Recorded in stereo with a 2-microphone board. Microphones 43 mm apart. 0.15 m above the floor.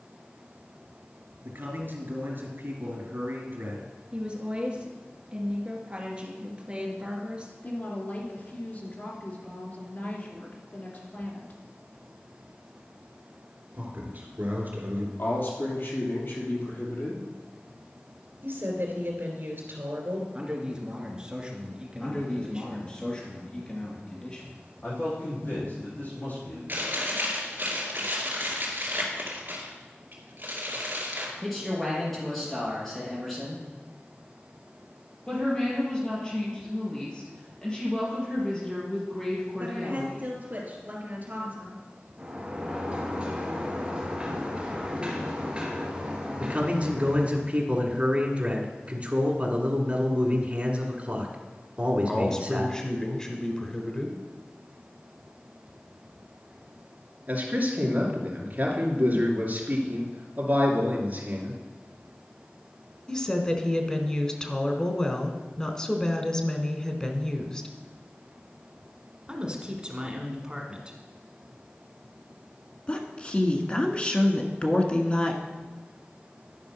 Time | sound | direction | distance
1.4 | a man speaking | 50° right (ahead or behind) | 2.5 m
4.1 | a woman speaking | 25° right (ahead or behind) | 2 m
7.6 | a woman speaking | 45° left (ahead or behind) | 2.5 m
13.7 | a man speaking | 45° right (ahead or behind) | 3 m
15.2 | a man speaking | 55° left (ahead or behind) | 3.5 m
18.4 | a woman speaking | 55° right (ahead or behind) | 3 m
20.3 | a man speaking | 20° right (ahead or behind) | 2.0 m
22.0 | a man speaking | 25° left (ahead or behind) | 3 m
24.8 | a man speaking | 50° left (ahead or behind) | 4.5 m
26.7 | chewing | 50° right (ahead or behind) | 2.5 m
31.4 | a man speaking | 5° left (ahead or behind) | 3.5 m
35.3 | a woman speaking | 20° left (ahead or behind) | 3.5 m
39.6 | a woman speaking | 40° right (ahead or behind) | 3 m
42.2 | a sliding door | 20° right (ahead or behind) | 2 m
46.4 | a man speaking | 30° right (ahead or behind) | 1.5 m
52.1 | a man speaking | 20° left (ahead or behind) | 1.2 m
57.3 | a man speaking | 40° right (ahead or behind) | 2.5 m
63.1 | a woman speaking | 15° left (ahead or behind) | 1.1 m
69.3 | a woman speaking | 20° right (ahead or behind) | 1.4 m
72.9 | a woman speaking | 30° left (ahead or behind) | 1.3 m